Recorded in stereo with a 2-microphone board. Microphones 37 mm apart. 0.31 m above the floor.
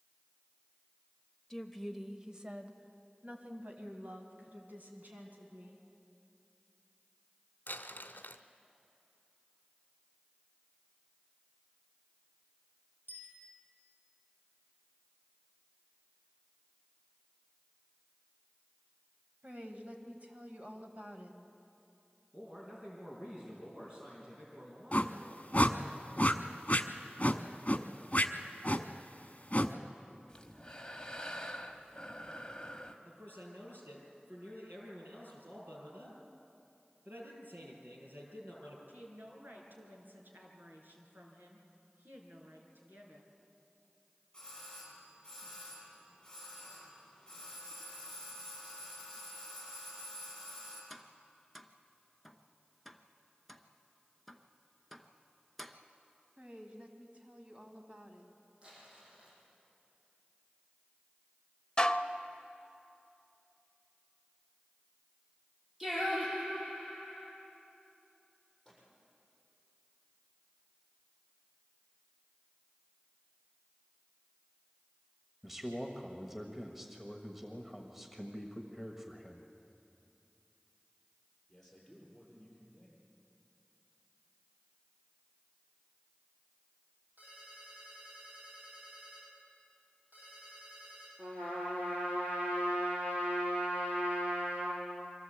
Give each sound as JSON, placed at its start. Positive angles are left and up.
{"t": 1.5, "sound": "a woman speaking", "side_deg": 10, "distance_m": 1.1}
{"t": 7.7, "sound": "crumpling", "side_deg": 65, "distance_m": 0.9}
{"t": 13.1, "sound": "a bicycle bell", "side_deg": -80, "distance_m": 7.0}
{"t": 19.4, "sound": "a woman speaking", "side_deg": -45, "distance_m": 2.0}
{"t": 22.3, "sound": "a man speaking", "side_deg": -25, "distance_m": 3.5}
{"t": 24.9, "sound": "a whoosh", "side_deg": 45, "distance_m": 0.8}
{"t": 30.3, "sound": "breathing", "side_deg": 20, "distance_m": 1.2}
{"t": 33.0, "sound": "a man speaking", "side_deg": -80, "distance_m": 6.0}
{"t": 38.9, "sound": "a woman speaking", "side_deg": -70, "distance_m": 3.5}
{"t": 44.3, "sound": "a doorbell", "side_deg": 20, "distance_m": 9.0}
{"t": 50.9, "sound": "tapping", "side_deg": 0, "distance_m": 0.9}
{"t": 56.4, "sound": "a woman speaking", "side_deg": -35, "distance_m": 2.5}
{"t": 58.6, "sound": "crumpling", "side_deg": -30, "distance_m": 8.5}
{"t": 61.8, "sound": "dishes clattering", "side_deg": 25, "distance_m": 0.6}
{"t": 65.8, "sound": "singing", "side_deg": -10, "distance_m": 4.5}
{"t": 68.7, "sound": "a microwave", "side_deg": 10, "distance_m": 8.0}
{"t": 75.4, "sound": "a man speaking", "side_deg": -5, "distance_m": 1.4}
{"t": 81.5, "sound": "a man speaking", "side_deg": 5, "distance_m": 7.5}
{"t": 87.2, "sound": "a ringtone", "side_deg": -65, "distance_m": 7.5}
{"t": 91.2, "sound": "a trumpet", "side_deg": -80, "distance_m": 7.0}